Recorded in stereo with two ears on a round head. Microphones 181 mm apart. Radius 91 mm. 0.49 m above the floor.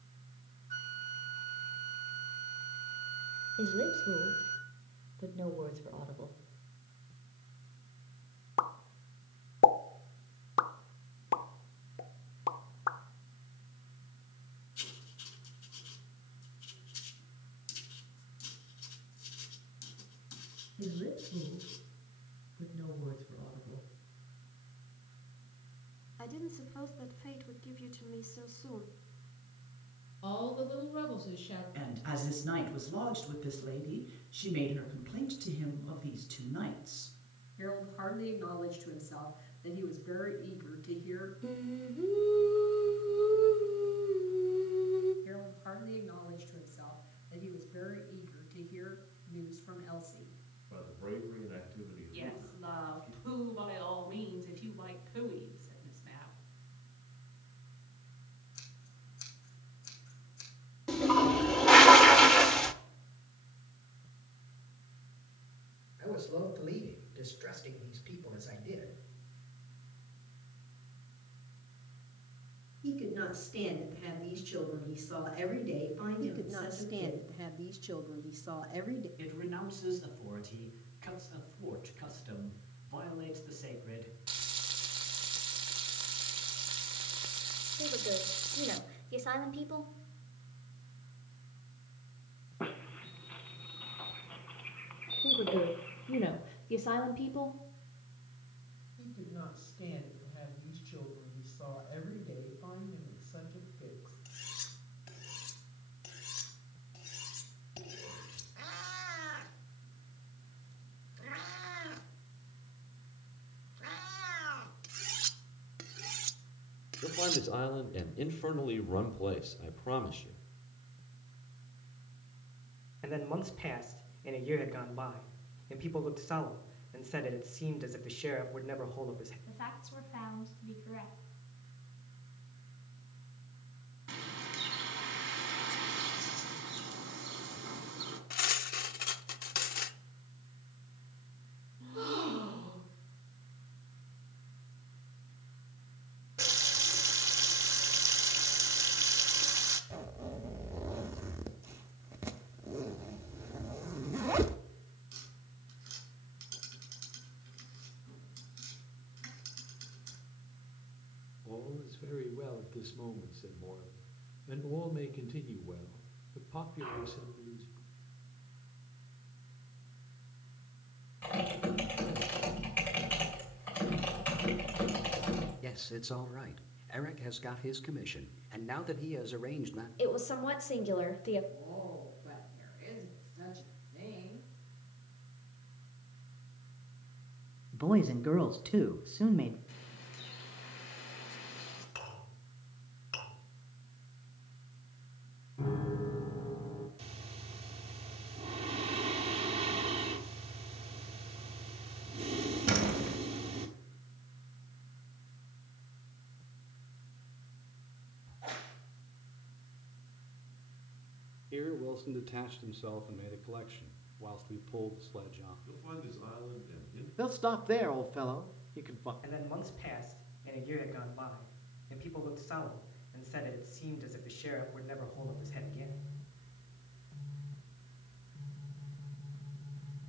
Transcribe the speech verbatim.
His lips moved, but no words were audible. His lips moved, but no words were audible. I didn't suppose that fate would give you to me so soon. All the little rebels who shout. And as this knight was lodged with this lady, she made her complaint to him of these two knights. Harold hardly acknowledged to himself that he was very eager to hear. Harold hardly acknowledged to himself that he was very eager to hear news from Elsie. By the bravery and activity of Yes, Luther. Love. Pooh by all means if you like poohing, said Miss Mapp. I was loath to leave him, distrusting these people as I did. He could not stand it to have these children he saw every day find him obsessive. He could not stand it to have these children he saw every day. It renounces authority, cuts athwart custom, violates the sacred. They were good. You know, the asylum people. They were good. You know, the asylum people. He could not stand it to have these children he saw every day find him in such a fix. Ah! Ah! Ah! You'll find this island an infernally run place, I promise you. And then months passed, and a year had gone by, and people looked solemn and said that it seemed as if the sheriff would never hold up his head. The facts were found to be correct. All is very well at this moment, said Morley, and all may continue well, but population is... Yes, it's all right. Eric has got his commission, and now that he has arranged that... It was somewhat singular, the... Oh, but there isn't such a thing. Boys and girls, too, soon made... Here, Wilson detached himself and made a collection, whilst we pulled the sledge on. You'll find this island and... They'll stop there, old fellow. You can find... And then months passed, and a year had gone by, and people looked solemn and said that it seemed as if the sheriff would never hold up his head again.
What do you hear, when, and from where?
0.7 s a flute: 35° right (ahead or behind), 1.1 m
3.6 s a woman speaking: 30° right (ahead or behind), 1.3 m
8.6 s a pop: 60° left (ahead or behind), 0.5 m
14.8 s writing: 75° left (ahead or behind), 1.8 m
20.8 s a woman speaking: 70° right (ahead or behind), 3.5 m
26.2 s a woman speaking: 10° left (ahead or behind), 1.3 m
30.2 s a woman speaking: 40° left (ahead or behind), 2.5 m
31.7 s a woman speaking: 60° right (ahead or behind), 6 m
37.6 s a woman speaking: 75° left (ahead or behind), 4.5 m
41.4 s singing: centre (ahead or behind), 1.4 m
45.2 s a woman speaking: 55° left (ahead or behind), 3 m
50.7 s a man speaking: 60° right (ahead or behind), 7 m
52.1 s a woman speaking: 55° right (ahead or behind), 4 m
58.5 s scissors: 85° left, 4 m
60.9 s a toilet flushing: 5° left (ahead or behind), 0.7 m
66.0 s a man speaking: 55° right (ahead or behind), 7.5 m
72.8 s a woman speaking: 35° right (ahead or behind), 6 m
76.2 s a woman speaking: 20° right (ahead or behind), 0.9 m
79.2 s a man speaking: 50° right (ahead or behind), 3.5 m
84.3 s frying: 25° right (ahead or behind), 0.7 m
87.8 s a woman speaking: 55° right (ahead or behind), 1.4 m
92.6 s a squeak: 5° left (ahead or behind), 1.2 m
95.2 s a woman speaking: 35° left (ahead or behind), 0.9 m
99.0 s a woman speaking: 20° left (ahead or behind), 3.5 m
104.2 s cutlery clinking: 80° left, 5.5 m
108.6 s a cat meowing: 60° right (ahead or behind), 1.2 m
114.8 s cutlery clinking: 45° right (ahead or behind), 0.6 m
117.0 s a man speaking: 35° left (ahead or behind), 1.2 m
123.0 s a man speaking: 5° right (ahead or behind), 1.8 m
129.5 s a woman speaking: 55° left (ahead or behind), 3 m
134.1 s a bird: 60° right (ahead or behind), 1.5 m
138.3 s cutlery clinking: 45° left (ahead or behind), 0.5 m
141.8 s a gasp: 55° right (ahead or behind), 7 m
146.4 s a running tap: 15° right (ahead or behind), 0.8 m
149.9 s a zipper: 15° right (ahead or behind), 0.6 m
155.1 s tapping: 60° right (ahead or behind), 5 m
161.4 s a man speaking: 5° left (ahead or behind), 1.3 m
166.8 s a clunk: 45° right (ahead or behind), 8 m
171.2 s typing on a keyboard: 10° left (ahead or behind), 2.5 m
175.6 s a man speaking: centre (ahead or behind), 1.0 m
180.0 s a woman speaking: 35° left (ahead or behind), 1.1 m
181.5 s a woman speaking: 45° right (ahead or behind), 6.5 m
187.7 s a man speaking: 10° right (ahead or behind), 0.7 m
189.7 s a bird: 65° left (ahead or behind), 3.5 m
191.9 s a clink: 55° left (ahead or behind), 3.5 m
195.6 s a piano: 25° left (ahead or behind), 1.2 m
197.0 s breathing: 30° right (ahead or behind), 1.4 m
202.7 s a door slam: 45° right (ahead or behind), 2 m
208.3 s a crack: 25° right (ahead or behind), 4 m
211.5 s a man speaking: 30° right (ahead or behind), 0.9 m
215.7 s a man speaking: 40° right (ahead or behind), 5 m
217.2 s a man speaking: 5° right (ahead or behind), 0.9 m
219.2 s a man speaking: 65° left (ahead or behind), 3 m
225.2 s a phone buzzing: 15° left (ahead or behind), 1.1 m